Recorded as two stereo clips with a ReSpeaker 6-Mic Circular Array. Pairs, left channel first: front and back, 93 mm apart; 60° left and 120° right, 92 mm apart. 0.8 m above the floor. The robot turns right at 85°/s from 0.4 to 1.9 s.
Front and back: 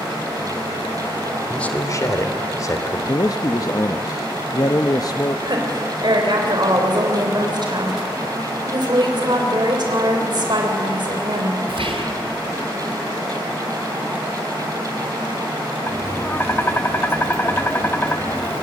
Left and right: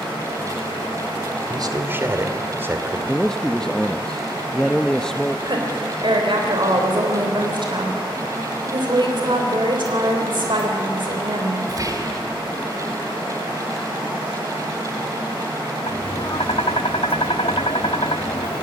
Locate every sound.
1.5 s a man speaking: 90° right, 2.5 m; by 3.0 s 55° right, 2.5 m
3.1 s a man speaking: 20° right, 0.6 m
5.5 s a woman speaking: 145° right, 3.5 m
11.7 s whispering: 170° right, 3 m
15.9 s tapping: 65° left, 1.0 m